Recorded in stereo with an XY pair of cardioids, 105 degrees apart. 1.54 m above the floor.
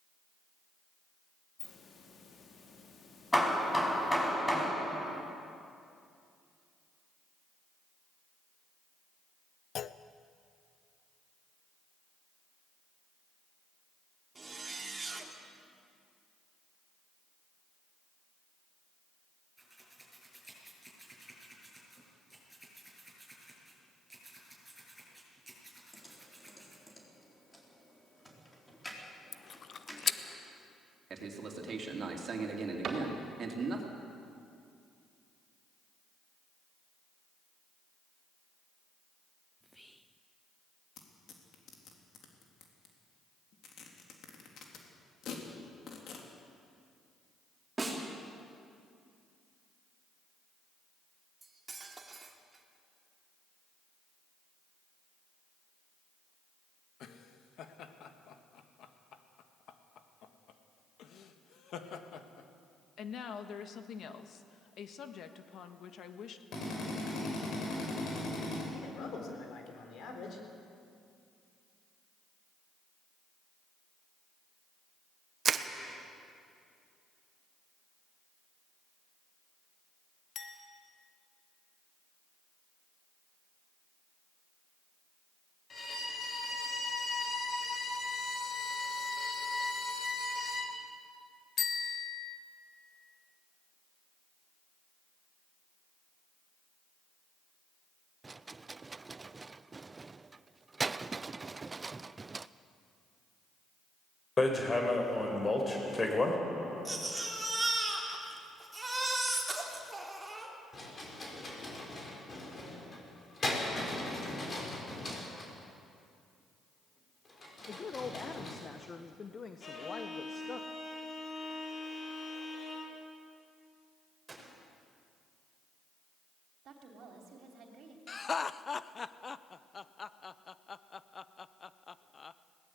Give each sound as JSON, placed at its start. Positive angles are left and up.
{"t": 1.6, "sound": "a hiss", "azimuth_deg": 60, "distance_m": 3.0}
{"t": 3.3, "sound": "hammering", "azimuth_deg": 10, "distance_m": 5.5}
{"t": 9.8, "sound": "a clunk", "azimuth_deg": 60, "distance_m": 0.6}
{"t": 14.3, "sound": "a zipper", "azimuth_deg": -25, "distance_m": 3.0}
{"t": 19.6, "sound": "scissors", "azimuth_deg": -5, "distance_m": 7.0}
{"t": 25.9, "sound": "typing on a keyboard", "azimuth_deg": 10, "distance_m": 4.5}
{"t": 29.3, "sound": "chewing", "azimuth_deg": 45, "distance_m": 0.8}
{"t": 31.1, "sound": "a man speaking", "azimuth_deg": -45, "distance_m": 3.5}
{"t": 32.8, "sound": "a cupboard door", "azimuth_deg": -55, "distance_m": 3.5}
{"t": 39.6, "sound": "whispering", "azimuth_deg": 0, "distance_m": 0.6}
{"t": 41.0, "sound": "tearing paper", "azimuth_deg": 65, "distance_m": 3.5}
{"t": 47.8, "sound": "a snare drum", "azimuth_deg": -20, "distance_m": 4.0}
{"t": 51.4, "sound": "cutlery clinking", "azimuth_deg": -25, "distance_m": 2.5}
{"t": 57.0, "sound": "laughter", "azimuth_deg": 70, "distance_m": 1.7}
{"t": 63.0, "sound": "a woman speaking", "azimuth_deg": 60, "distance_m": 1.6}
{"t": 66.5, "sound": "a drill", "azimuth_deg": 65, "distance_m": 6.0}
{"t": 68.7, "sound": "a man speaking", "azimuth_deg": 65, "distance_m": 4.5}
{"t": 75.5, "sound": "crushing", "azimuth_deg": -45, "distance_m": 1.1}
{"t": 80.3, "sound": "a clink", "azimuth_deg": 55, "distance_m": 2.0}
{"t": 85.7, "sound": "a violin", "azimuth_deg": 40, "distance_m": 3.5}
{"t": 91.6, "sound": "a bicycle bell", "azimuth_deg": 55, "distance_m": 2.0}
{"t": 98.2, "sound": "a rattle", "azimuth_deg": -25, "distance_m": 0.5}
{"t": 104.4, "sound": "hammering", "azimuth_deg": 20, "distance_m": 4.0}
{"t": 106.8, "sound": "a baby crying", "azimuth_deg": -10, "distance_m": 3.5}
{"t": 110.7, "sound": "a rattle", "azimuth_deg": 35, "distance_m": 5.5}
{"t": 117.7, "sound": "a woman speaking", "azimuth_deg": 35, "distance_m": 1.1}
{"t": 119.6, "sound": "a violin", "azimuth_deg": 45, "distance_m": 4.0}
{"t": 124.3, "sound": "a gunshot", "azimuth_deg": -20, "distance_m": 5.0}
{"t": 126.7, "sound": "a woman speaking", "azimuth_deg": -65, "distance_m": 3.5}
{"t": 128.1, "sound": "laughter", "azimuth_deg": 30, "distance_m": 0.7}